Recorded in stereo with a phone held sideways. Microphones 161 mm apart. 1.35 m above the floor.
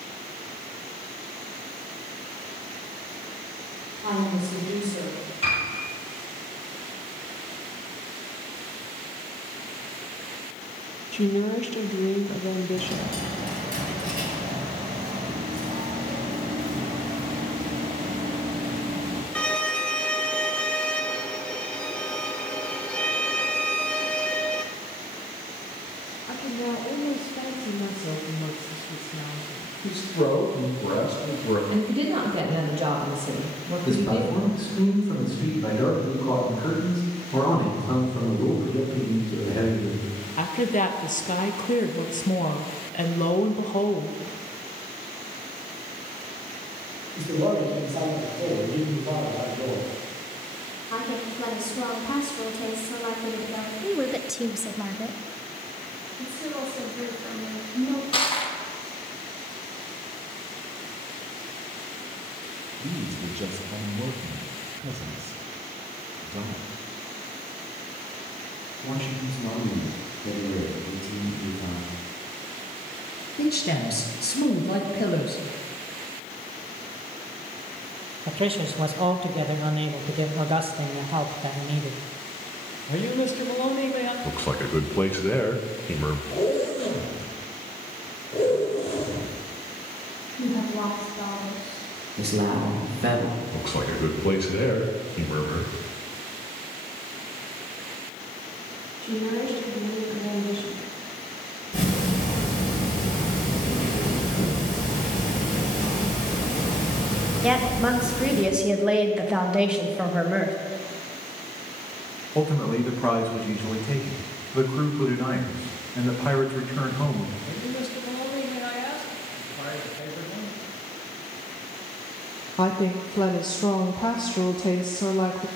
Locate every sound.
4.0 s a woman speaking: 75° right (ahead or behind), 3.5 m
5.4 s a piano: 40° right (ahead or behind), 5 m
11.1 s a woman speaking: 45° left (ahead or behind), 0.5 m
12.7 s a dropped coin: 60° right (ahead or behind), 2 m
19.4 s a violin: 5° left (ahead or behind), 0.6 m
26.3 s a woman speaking: 60° left (ahead or behind), 0.9 m
29.8 s a man speaking: 80° left, 1.6 m
31.7 s a woman speaking: 35° right (ahead or behind), 1.8 m
33.8 s a man speaking: 30° left (ahead or behind), 3.5 m
40.4 s a woman speaking: 50° left (ahead or behind), 0.8 m
47.1 s a man speaking: 40° right (ahead or behind), 3.5 m
50.9 s a woman speaking: 30° left (ahead or behind), 2 m
53.8 s a woman speaking: centre (ahead or behind), 0.6 m
56.2 s a woman speaking: 10° right (ahead or behind), 1.3 m
58.1 s crushing: 30° left (ahead or behind), 0.9 m
62.8 s a man speaking: 40° right (ahead or behind), 1.1 m
68.8 s a man speaking: 60° left (ahead or behind), 3.5 m
73.4 s a man speaking: 70° left (ahead or behind), 1.3 m
78.3 s a man speaking: 35° right (ahead or behind), 0.7 m
82.9 s a man speaking: 45° left (ahead or behind), 0.7 m
84.2 s a man speaking: 10° left (ahead or behind), 0.9 m
86.3 s a zipper: 35° left (ahead or behind), 1.2 m
90.4 s a woman speaking: 80° left, 3 m
92.2 s a man speaking: 80° right, 1.8 m
93.5 s a man speaking: 80° left, 1.6 m
99.0 s a woman speaking: 35° left (ahead or behind), 3 m
101.7 s ticking: 60° left (ahead or behind), 4.5 m
107.4 s a woman speaking: 5° right (ahead or behind), 1.2 m
112.3 s a man speaking: 10° left (ahead or behind), 1.3 m
117.4 s a man speaking: 70° left (ahead or behind), 1.6 m
122.6 s a woman speaking: 25° left (ahead or behind), 0.5 m